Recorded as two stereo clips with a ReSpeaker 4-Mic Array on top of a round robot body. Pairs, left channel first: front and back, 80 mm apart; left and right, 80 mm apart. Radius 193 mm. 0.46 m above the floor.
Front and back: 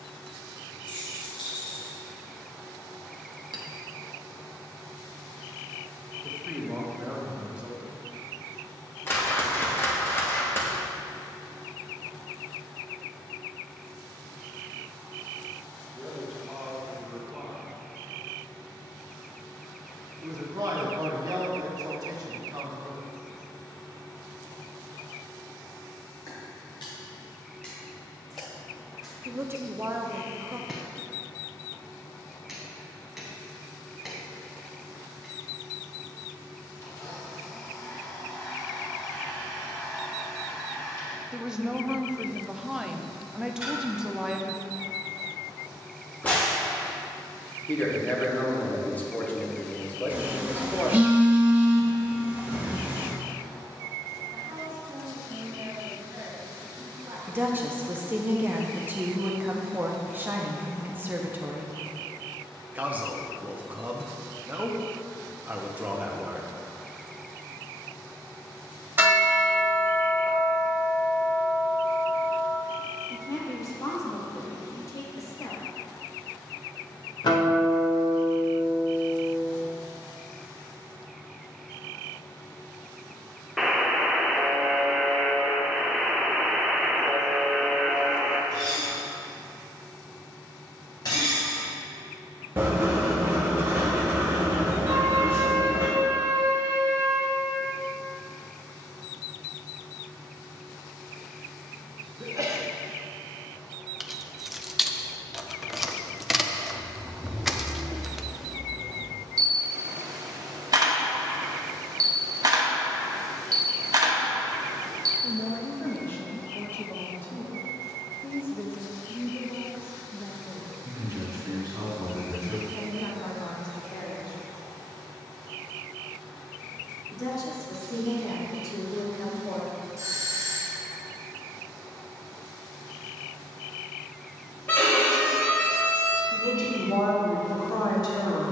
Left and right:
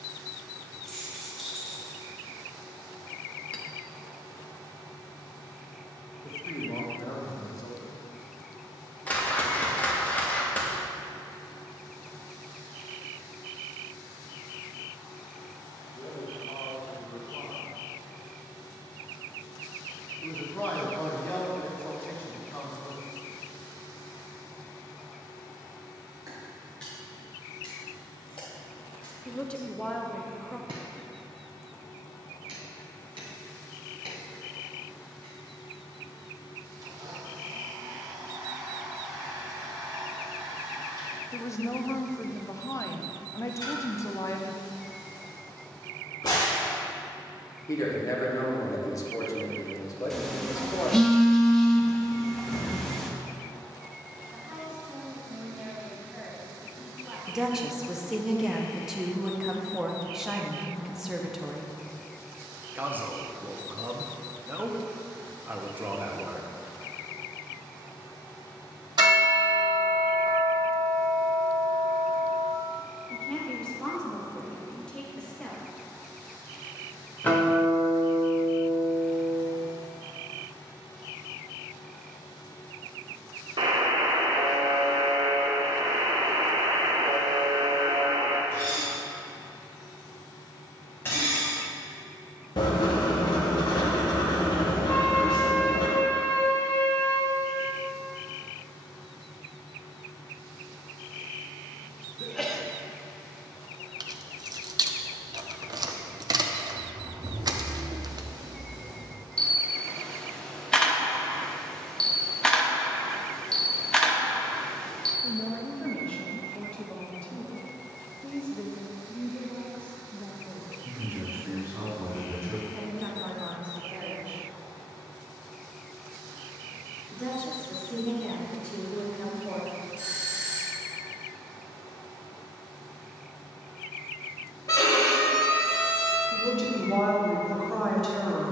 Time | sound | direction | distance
0.8 | keys jangling | 5° left | 2.5 m
3.5 | a clink | 165° left | 0.9 m
6.2 | a man speaking | 110° left | 1.4 m
9.1 | a whoosh | 35° left | 1.3 m
15.9 | a man speaking | 85° left | 1.9 m
20.2 | a man speaking | 155° left | 1.6 m
26.3 | footsteps | 45° right | 0.7 m
29.2 | a woman speaking | 155° left | 0.8 m
30.7 | chopping | 95° right | 0.7 m
36.8 | a blender | 50° right | 1.5 m
41.3 | a woman speaking | 105° left | 0.8 m
43.6 | a splash | 105° left | 2 m
46.2 | a crack | 65° left | 2 m
47.7 | a man speaking | 60° left | 1.2 m
50.1 | a phone buzzing | 170° left | 1.3 m
52.5 | a thud | 5° left | 2.5 m
54.3 | a woman speaking | 160° right | 1.9 m
57.3 | a woman speaking | 165° right | 0.9 m
62.8 | a man speaking | 135° right | 1.0 m
69.0 | a bell | 115° right | 1.0 m
73.1 | a woman speaking | 15° left | 1.8 m
77.2 | a guitar | 25° left | 1.3 m
83.6 | a buzzer | 95° right | 0.7 m
88.5 | dishes clattering | 30° left | 2 m
92.6 | writing | 120° left | 0.7 m
94.9 | a flute | 150° left | 1.1 m
102.2 | a sneeze | 175° left | 1.3 m
104.0 | keys jangling | 95° right | 0.6 m
109.4 | a camera shutter | 170° left | 1.1 m
115.2 | a woman speaking | 30° left | 1.3 m
120.8 | a man speaking | 140° right | 2 m
122.7 | a woman speaking | 15° right | 1.6 m
127.1 | a woman speaking | 20° left | 2 m
130.0 | a doorbell | 155° right | 2.5 m
134.7 | a violin | 60° left | 1.5 m
136.3 | a woman speaking | 5° left | 1.3 m